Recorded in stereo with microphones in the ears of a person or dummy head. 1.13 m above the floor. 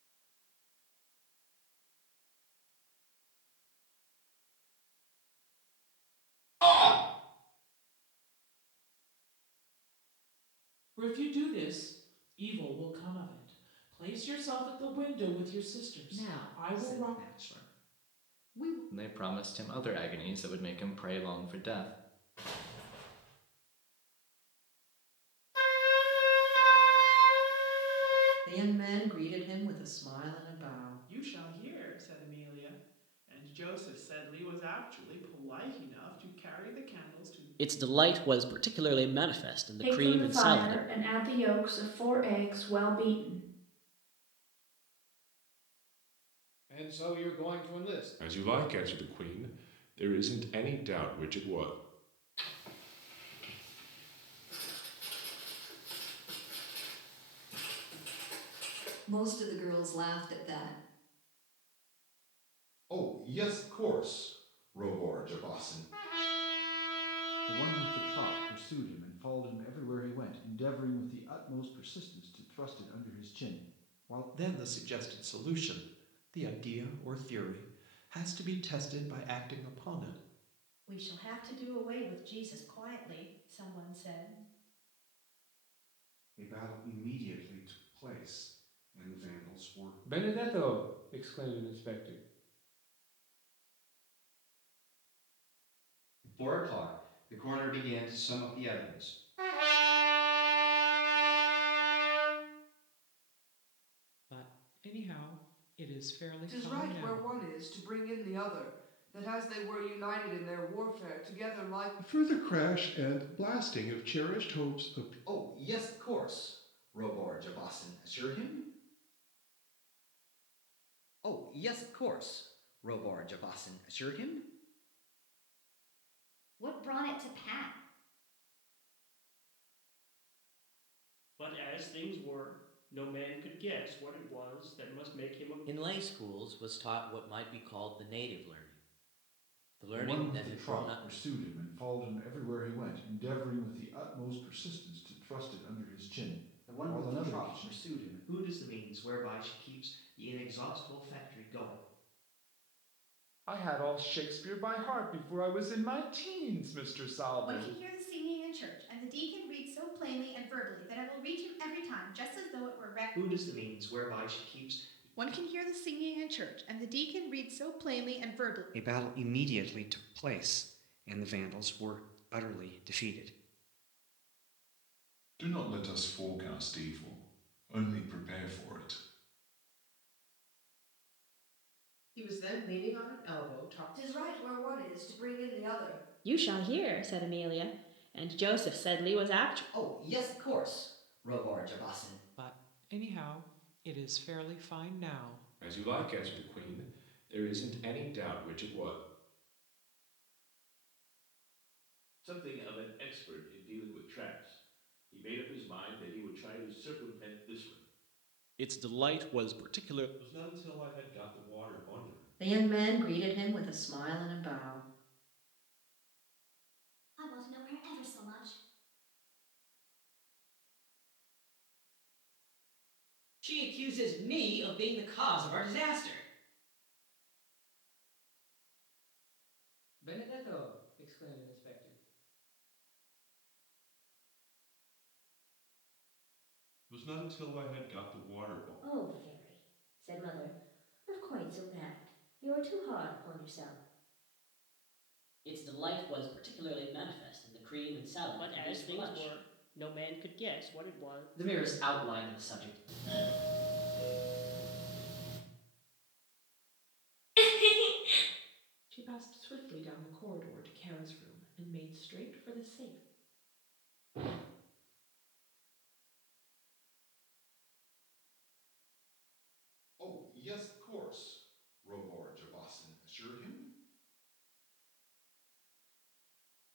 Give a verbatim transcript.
For if you do this, evil will come of it. Place yourself at the window with your sisters. Now, I will said the bachelor. We will... They promised him other agonies that would make him pray long for death. The young man greeted him with a smile and a bow. You shall hear, said Amelia. And Joseph Sedley was actually polite enough to carry the candles to... Its delight was particularly manifest in the Take cream the and salad. And add the yolks of four eggs well beaten. And so you're going to enlist? As you like, answered the Queen. There isn't any doubt which it was. Most of the girls laughed at that. Oh, yes, of course, Roborge of Boston. The one with the chalk pursued him and followed him everywhere he went, endeavoring with the utmost persistence to thrust it under his chin. While then the suggested solution, the idea or theory, has to be tested by acting upon it. We shall have to do away with Jesus quietly, someone said. A battle immediately took place, and the Vandals were... Benedetto! Exclaimed an inspector. At four o'clock, the coroner began to sum up the evidence. But anyhow, it is fairly common. It is right now. Where one is to bring in the other, that as they were united in their warfare, together like... A further crash and blasting of cherished hopes of... Oh, yes, of course, Roborge of Boston assured him. Oh, yes, of course, Roborge of Boston assured him. What brought it to pass? But as things were, no man could guess what it was that must make him a... In lay schools was taught what might be called the native learning. The learning One that had grown up pursued him and followed him everywhere he went, endeavoring with the utmost persistence to thrust it under his chin. The one with the trough pursued him. Food is the means whereby she keeps the inexhaustible factory going. I had all Shakespeare by heart before I was in my teens, Mister Salvage. One can hear the singing in church, and the deacon reads so plainly and verbally that I will read him every time, just as though it were read. Food is the means whereby she keeps... One can hear the singing in church, and the deacon reads so plainly and verbally. A battle immediately took place, and the Vandals were utterly defeated. Do not let us forecast evil, only prepare for it. He was then leaning on an elbow, talking. 'Tis right where one is to bring in the other. You shall hear, said Amelia, and Joseph Sedley was apt. Oh, yes, of course, Roborge of Boston. But anyhow, it is fairly fine now. As you like, answered the Queen. There isn't any doubt which it was. Something of an expert in dealing with traps, he made up his mind that he would try to circumvent this one. Its delight was particular. It was not until I had got the water under. The young man greeted him with a smile and a bow. I want to know her ever so much. She accuses me of being the cause of our disaster. Benedetto, exclaimed an inspector. It was not until I had got the water ball. Oh, Fairy, said Mother, not quite so bad. You are too hard upon yourself. Its delight was particularly manifest in the cream and salad. But as things lunch. were, no man could guess what it was. The merest outline of the subject. She passed swiftly down the corridor to Kara's room and made straight for the safe. Oh, yes, of course, Roborge of Boston assured him.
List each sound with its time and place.
6.6 s a shout: 10° left (ahead or behind), 4 m
11.0 s a woman speaking: 35° right (ahead or behind), 2.5 m
16.1 s a woman speaking: 50° left (ahead or behind), 0.7 m
18.9 s a man speaking: 5° left (ahead or behind), 0.9 m
22.4 s an explosion: 10° left (ahead or behind), 0.9 m
25.6 s a flute: 20° left (ahead or behind), 1.4 m
28.5 s a woman speaking: 45° right (ahead or behind), 1.5 m
31.1 s a woman speaking: 80° right, 2 m
37.6 s a man speaking: 20° right (ahead or behind), 0.5 m
39.8 s a woman speaking: 15° right (ahead or behind), 2 m
46.7 s a man speaking: 35° left (ahead or behind), 1.0 m
48.2 s a man speaking: 50° right (ahead or behind), 0.8 m
52.4 s writing: 10° left (ahead or behind), 3 m
59.1 s a woman speaking: 75° right (ahead or behind), 2.5 m
62.9 s a man speaking: 5° left (ahead or behind), 1.8 m
65.9 s a trumpet: 15° left (ahead or behind), 1.0 m
67.5 s a man speaking: 70° left (ahead or behind), 0.6 m
74.3 s a man speaking: 50° right (ahead or behind), 1.0 m
80.9 s a woman speaking: 85° right, 4 m
86.4 s a man speaking: 25° right (ahead or behind), 1.5 m
90.0 s a man speaking: 5° right (ahead or behind), 1.1 m
96.2 s a man speaking: 65° left (ahead or behind), 3.5 m
99.4 s a trumpet: 50° right (ahead or behind), 1.2 m
104.3 s a woman speaking: 45° left (ahead or behind), 0.7 m
106.5 s a woman speaking: 5° left (ahead or behind), 2 m
112.0 s a man speaking: 40° left (ahead or behind), 0.6 m
115.3 s a man speaking: 20° left (ahead or behind), 3 m
121.2 s a man speaking: 55° left (ahead or behind), 0.6 m
126.6 s a woman speaking: 50° left (ahead or behind), 1.3 m
131.4 s a man speaking: 30° left (ahead or behind), 1.6 m
135.7 s a man speaking: 25° right (ahead or behind), 0.6 m
140.0 s a man speaking: 15° right (ahead or behind), 1.0 m
146.7 s a man speaking: centre (ahead or behind), 2.5 m
148.3 s a man speaking: 65° left (ahead or behind), 1.2 m
153.5 s a woman speaking: 10° right (ahead or behind), 1.0 m
157.4 s a woman speaking: 70° right (ahead or behind), 2 m
163.2 s a man speaking: 55° right (ahead or behind), 2 m
165.2 s a woman speaking: 50° right (ahead or behind), 0.6 m
168.7 s a man speaking: 55° right (ahead or behind), 0.6 m
175.4 s a man speaking: centre (ahead or behind), 2.5 m
182.2 s a woman speaking: 70° left (ahead or behind), 2.5 m
183.9 s a woman speaking: 55° right (ahead or behind), 2 m
186.2 s a woman speaking: 30° right (ahead or behind), 0.6 m
189.7 s a man speaking: 70° left (ahead or behind), 2.5 m
192.4 s a woman speaking: 70° right (ahead or behind), 0.6 m
195.6 s a man speaking: 55° right (ahead or behind), 2 m
202.2 s a man speaking: 20° right (ahead or behind), 2 m
208.6 s a man speaking: 60° right (ahead or behind), 0.5 m
210.2 s a man speaking: 55° right (ahead or behind), 3.5 m
212.4 s a woman speaking: 10° right (ahead or behind), 2 m
217.2 s a woman speaking: 70° right (ahead or behind), 3.5 m
223.4 s a man speaking: 70° right (ahead or behind), 1.6 m
230.0 s a man speaking: 85° left, 1.5 m
236.9 s a man speaking: 5° right (ahead or behind), 4 m
238.8 s a woman speaking: 40° right (ahead or behind), 3.5 m
245.4 s a man speaking: 25° left (ahead or behind), 3.5 m
248.4 s a man speaking: 25° left (ahead or behind), 0.7 m
251.4 s a man speaking: 10° left (ahead or behind), 1.8 m
252.9 s a doorbell: 20° right (ahead or behind), 1.1 m
257.4 s a giggle: 40° left (ahead or behind), 1.0 m
258.9 s a woman speaking: 5° right (ahead or behind), 1.7 m
264.1 s a thud: 35° right (ahead or behind), 0.9 m
270.0 s a man speaking: 40° left (ahead or behind), 3 m